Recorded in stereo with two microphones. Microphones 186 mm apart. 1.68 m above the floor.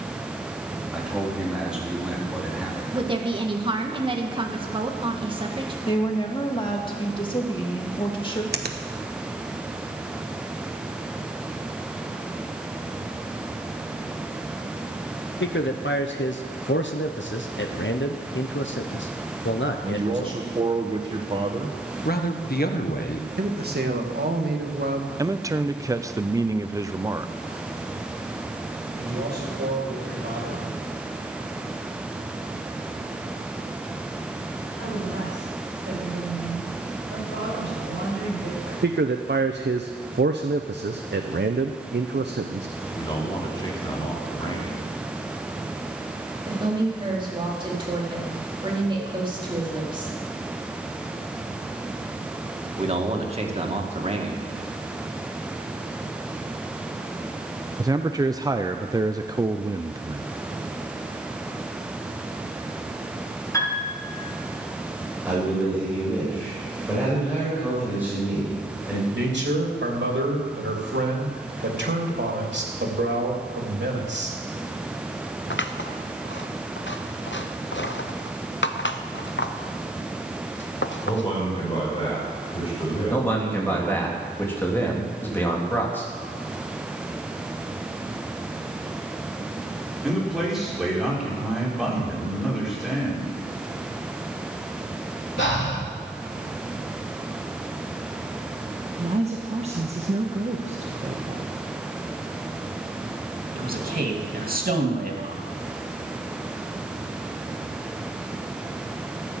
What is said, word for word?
I told him as we went what had happened. Would there be any harm in letting Congress vote on a suffrage? They were never allowed to be disobedient or to shirk. Speaker that fires his force and emphasis at random into a sentence will not. And you also quarrel with your father? Rather, the other way, limit the sale of all native rum. Emma turned to catch the meaning of his remark. You also quarrel with your father? Speaker that fires his force and emphasis at random into a sentence. You don't want to take that off the range. The foaming furs wafted toward him, bringing it close to his lips. We don't want to chase them off the range. The temperature is higher, but there is a cold wind coming. I will believe you wish, but I have entire confidence in you. And nature, our mother, and her friend have turned on us the brow of menace. Nobody can buy that, which to them. Nobody can buy that, which to them is beyond price. In the place laid occupied by them, another stand. Eliza Parsons is no ghost. It was a cave and a stone lay on.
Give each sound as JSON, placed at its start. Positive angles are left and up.
{"t": 0.9, "sound": "a man speaking", "side_deg": -5, "distance_m": 3.5}
{"t": 2.9, "sound": "a woman speaking", "side_deg": -25, "distance_m": 1.6}
{"t": 5.9, "sound": "a woman speaking", "side_deg": 25, "distance_m": 2.0}
{"t": 8.5, "sound": "a finger snap", "side_deg": -60, "distance_m": 1.2}
{"t": 15.4, "sound": "a man speaking", "side_deg": 85, "distance_m": 0.9}
{"t": 19.8, "sound": "a man speaking", "side_deg": -30, "distance_m": 1.4}
{"t": 22.1, "sound": "a man speaking", "side_deg": 55, "distance_m": 1.4}
{"t": 23.4, "sound": "a man speaking", "side_deg": -60, "distance_m": 1.8}
{"t": 25.2, "sound": "a man speaking", "side_deg": -20, "distance_m": 0.7}
{"t": 29.0, "sound": "a man speaking", "side_deg": -60, "distance_m": 7.0}
{"t": 34.8, "sound": "a woman speaking", "side_deg": -75, "distance_m": 8.0}
{"t": 38.8, "sound": "a man speaking", "side_deg": -65, "distance_m": 0.8}
{"t": 42.9, "sound": "a man speaking", "side_deg": 25, "distance_m": 4.0}
{"t": 46.5, "sound": "a woman speaking", "side_deg": -25, "distance_m": 4.0}
{"t": 52.8, "sound": "a man speaking", "side_deg": -35, "distance_m": 2.0}
{"t": 57.8, "sound": "a man speaking", "side_deg": -20, "distance_m": 0.6}
{"t": 63.5, "sound": "a piano", "side_deg": 15, "distance_m": 6.5}
{"t": 65.2, "sound": "a man speaking", "side_deg": -10, "distance_m": 7.0}
{"t": 69.1, "sound": "a man speaking", "side_deg": -75, "distance_m": 3.5}
{"t": 75.5, "sound": "scissors", "side_deg": 80, "distance_m": 0.8}
{"t": 81.0, "sound": "a man speaking", "side_deg": 30, "distance_m": 6.5}
{"t": 83.1, "sound": "a man speaking", "side_deg": 10, "distance_m": 3.0}
{"t": 90.0, "sound": "a man speaking", "side_deg": 0, "distance_m": 5.0}
{"t": 95.4, "sound": "breathing", "side_deg": 85, "distance_m": 2.5}
{"t": 99.0, "sound": "a woman speaking", "side_deg": -35, "distance_m": 1.1}
{"t": 103.5, "sound": "a man speaking", "side_deg": -55, "distance_m": 2.5}